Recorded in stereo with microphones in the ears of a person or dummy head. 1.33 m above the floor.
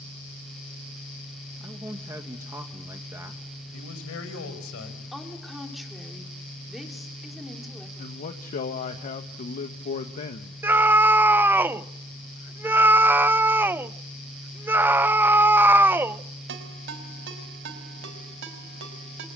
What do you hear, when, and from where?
1.6 s a man speaking: 15° right (ahead or behind), 2 m
3.7 s a man speaking: 85° left, 5.5 m
5.1 s a woman speaking: centre (ahead or behind), 3.5 m
8.0 s a man speaking: 45° left (ahead or behind), 1.3 m
10.6 s a scream: 10° right (ahead or behind), 0.8 m
16.5 s a ringtone: 70° right (ahead or behind), 4 m